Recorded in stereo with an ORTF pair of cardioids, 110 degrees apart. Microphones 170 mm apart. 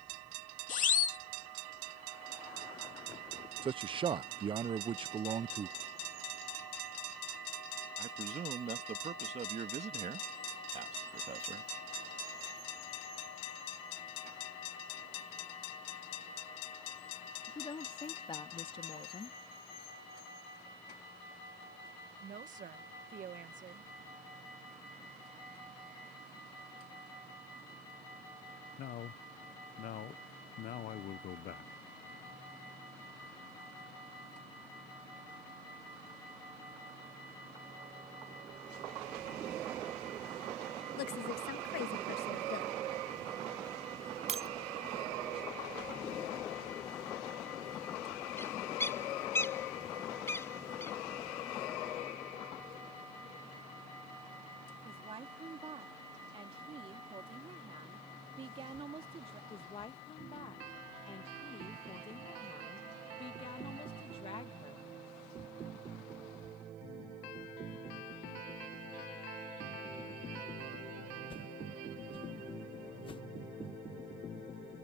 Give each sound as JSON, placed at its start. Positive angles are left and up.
{"t": 0.7, "sound": "a siren", "azimuth_deg": 50}
{"t": 3.6, "sound": "a man speaking", "azimuth_deg": -30}
{"t": 8.0, "sound": "a man speaking", "azimuth_deg": -40}
{"t": 17.5, "sound": "a woman speaking", "azimuth_deg": 30}
{"t": 22.2, "sound": "a woman speaking", "azimuth_deg": -50}
{"t": 28.8, "sound": "a man speaking", "azimuth_deg": 55}
{"t": 41.0, "sound": "a woman speaking", "azimuth_deg": 70}
{"t": 44.3, "sound": "breaking glass", "azimuth_deg": -40}
{"t": 48.4, "sound": "a bird", "azimuth_deg": 15}
{"t": 54.9, "sound": "a woman speaking", "azimuth_deg": -35}
{"t": 59.5, "sound": "a woman speaking", "azimuth_deg": 30}
{"t": 71.3, "sound": "a whoosh", "azimuth_deg": 30}